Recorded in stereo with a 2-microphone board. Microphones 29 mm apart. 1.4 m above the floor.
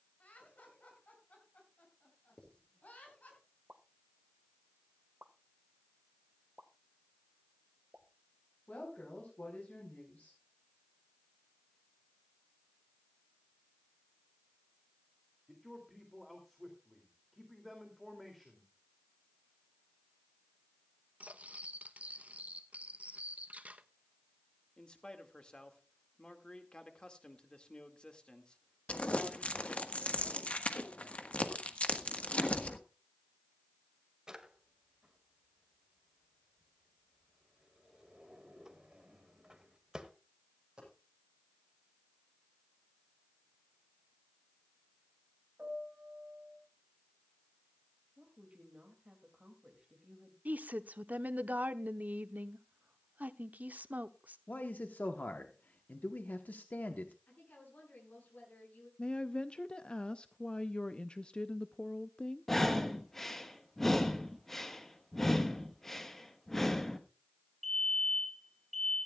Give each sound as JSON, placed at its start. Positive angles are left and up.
{"t": 0.2, "sound": "laughter", "side_deg": 55, "distance_m": 6.5}
{"t": 2.4, "sound": "writing", "side_deg": 45, "distance_m": 4.5}
{"t": 3.7, "sound": "a pop", "side_deg": -75, "distance_m": 1.5}
{"t": 8.7, "sound": "a woman speaking", "side_deg": 70, "distance_m": 5.0}
{"t": 15.5, "sound": "a man speaking", "side_deg": 0, "distance_m": 2.5}
{"t": 21.2, "sound": "cutlery clinking", "side_deg": -55, "distance_m": 0.8}
{"t": 24.8, "sound": "a man speaking", "side_deg": 35, "distance_m": 2.0}
{"t": 28.9, "sound": "crumpling", "side_deg": 45, "distance_m": 1.4}
{"t": 34.3, "sound": "a drawer", "side_deg": -25, "distance_m": 1.6}
{"t": 40.8, "sound": "a dropped coin", "side_deg": -35, "distance_m": 8.5}
{"t": 45.6, "sound": "a piano", "side_deg": -45, "distance_m": 5.5}
{"t": 48.2, "sound": "a woman speaking", "side_deg": -30, "distance_m": 2.5}
{"t": 50.5, "sound": "a woman speaking", "side_deg": -65, "distance_m": 0.9}
{"t": 54.5, "sound": "a man speaking", "side_deg": 80, "distance_m": 1.1}
{"t": 57.3, "sound": "a woman speaking", "side_deg": 70, "distance_m": 9.0}
{"t": 59.0, "sound": "a woman speaking", "side_deg": 30, "distance_m": 0.6}
{"t": 62.5, "sound": "breathing", "side_deg": 5, "distance_m": 1.3}
{"t": 67.6, "sound": "a fire alarm", "side_deg": 5, "distance_m": 3.0}